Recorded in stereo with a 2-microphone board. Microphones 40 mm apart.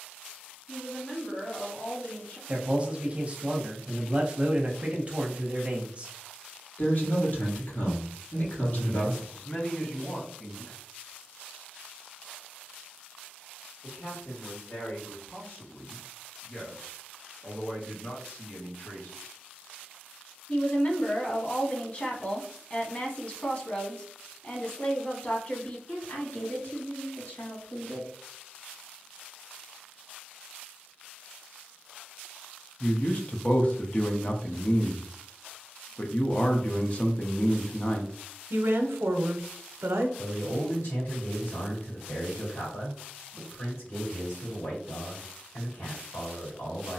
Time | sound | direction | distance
0.7 | a woman speaking | 70° left (ahead or behind) | 1.9 m
2.5 | a man speaking | 35° right (ahead or behind) | 0.7 m
6.8 | a man speaking | 55° left (ahead or behind) | 1.7 m
9.3 | a man speaking | 45° left (ahead or behind) | 1.0 m
13.8 | a man speaking | 75° left (ahead or behind) | 1.7 m
15.3 | a man speaking | 65° left (ahead or behind) | 1.8 m
20.5 | a woman speaking | 30° left (ahead or behind) | 0.8 m
25.9 | a woman speaking | 65° left (ahead or behind) | 1.8 m
32.8 | a man speaking | 35° left (ahead or behind) | 0.6 m
38.5 | a woman speaking | 75° right (ahead or behind) | 0.6 m
40.2 | a man speaking | 75° left (ahead or behind) | 1.9 m